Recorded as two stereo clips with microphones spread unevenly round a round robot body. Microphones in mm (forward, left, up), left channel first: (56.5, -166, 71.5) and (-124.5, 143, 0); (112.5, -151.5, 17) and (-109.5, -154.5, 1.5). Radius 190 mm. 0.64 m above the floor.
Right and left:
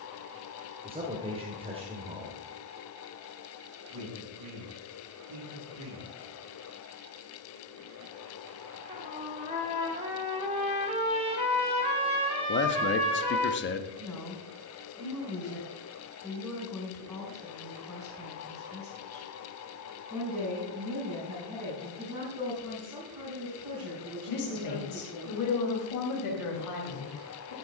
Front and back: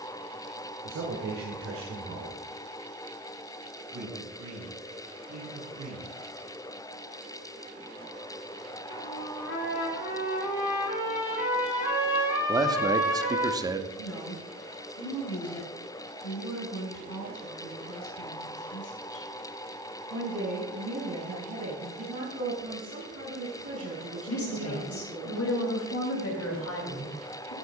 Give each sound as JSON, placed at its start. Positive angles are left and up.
{"t": 0.8, "sound": "a man speaking", "azimuth_deg": -170, "distance_m": 1.8}
{"t": 3.9, "sound": "a man speaking", "azimuth_deg": 160, "distance_m": 5.5}
{"t": 8.9, "sound": "a trumpet", "azimuth_deg": 50, "distance_m": 2.5}
{"t": 12.5, "sound": "a man speaking", "azimuth_deg": -120, "distance_m": 1.2}
{"t": 14.0, "sound": "a woman speaking", "azimuth_deg": 25, "distance_m": 3.5}
{"t": 20.1, "sound": "a woman speaking", "azimuth_deg": -165, "distance_m": 6.0}
{"t": 24.3, "sound": "a woman speaking", "azimuth_deg": -15, "distance_m": 4.5}